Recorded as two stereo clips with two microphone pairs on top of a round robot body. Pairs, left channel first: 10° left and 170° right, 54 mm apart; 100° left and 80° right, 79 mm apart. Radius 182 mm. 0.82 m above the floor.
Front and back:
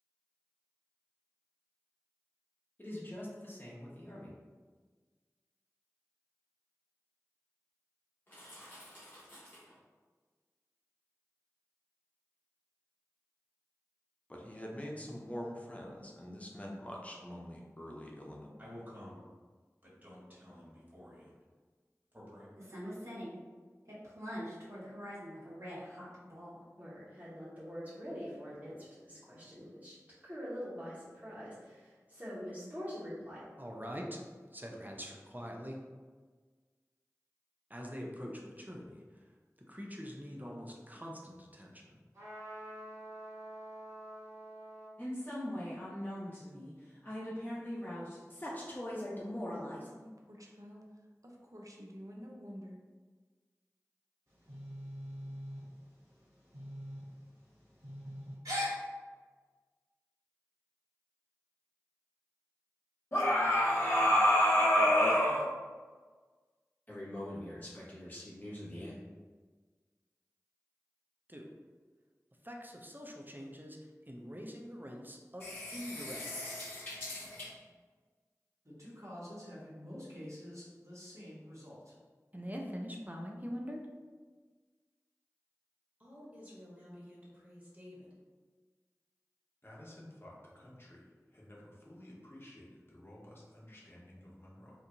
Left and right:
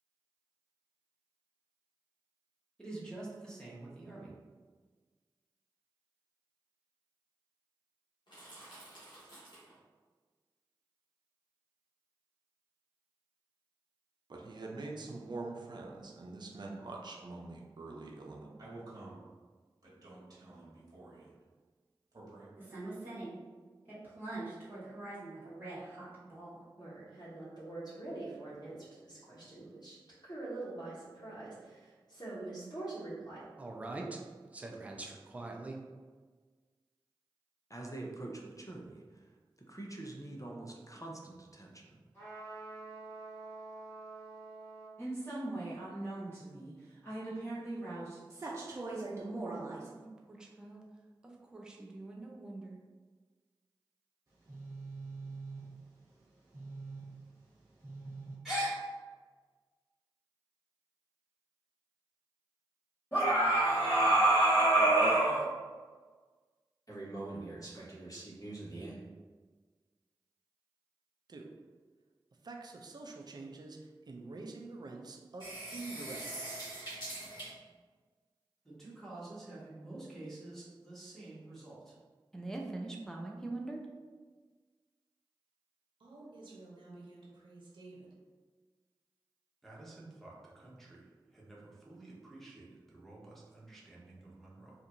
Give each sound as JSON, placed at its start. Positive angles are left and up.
{"t": 2.8, "sound": "a man speaking", "azimuth_deg": 30, "distance_m": 1.3}
{"t": 8.3, "sound": "crushing", "azimuth_deg": 70, "distance_m": 0.9}
{"t": 14.3, "sound": "a man speaking", "azimuth_deg": -50, "distance_m": 0.6}
{"t": 18.6, "sound": "a man speaking", "azimuth_deg": -115, "distance_m": 1.8}
{"t": 22.6, "sound": "a woman speaking", "azimuth_deg": -150, "distance_m": 1.5}
{"t": 26.8, "sound": "a woman speaking", "azimuth_deg": 125, "distance_m": 1.1}
{"t": 33.6, "sound": "a man speaking", "azimuth_deg": -150, "distance_m": 0.7}
{"t": 37.7, "sound": "a man speaking", "azimuth_deg": 125, "distance_m": 0.7}
{"t": 42.1, "sound": "a trumpet", "azimuth_deg": 165, "distance_m": 1.5}
{"t": 45.0, "sound": "a woman speaking", "azimuth_deg": 50, "distance_m": 1.2}
{"t": 48.3, "sound": "a woman speaking", "azimuth_deg": -25, "distance_m": 0.7}
{"t": 50.0, "sound": "a woman speaking", "azimuth_deg": -165, "distance_m": 0.7}
{"t": 54.3, "sound": "a phone buzzing", "azimuth_deg": -135, "distance_m": 0.8}
{"t": 58.5, "sound": "a gasp", "azimuth_deg": -170, "distance_m": 1.6}
{"t": 63.1, "sound": "a scream", "azimuth_deg": 45, "distance_m": 1.6}
{"t": 66.9, "sound": "a man speaking", "azimuth_deg": 65, "distance_m": 1.5}
{"t": 71.3, "sound": "a man speaking", "azimuth_deg": -115, "distance_m": 0.6}
{"t": 75.4, "sound": "a running tap", "azimuth_deg": 65, "distance_m": 1.8}
{"t": 78.7, "sound": "a man speaking", "azimuth_deg": 180, "distance_m": 1.5}
{"t": 82.3, "sound": "a woman speaking", "azimuth_deg": 150, "distance_m": 0.6}
{"t": 86.0, "sound": "a woman speaking", "azimuth_deg": -105, "distance_m": 1.1}
{"t": 89.6, "sound": "a man speaking", "azimuth_deg": 20, "distance_m": 1.2}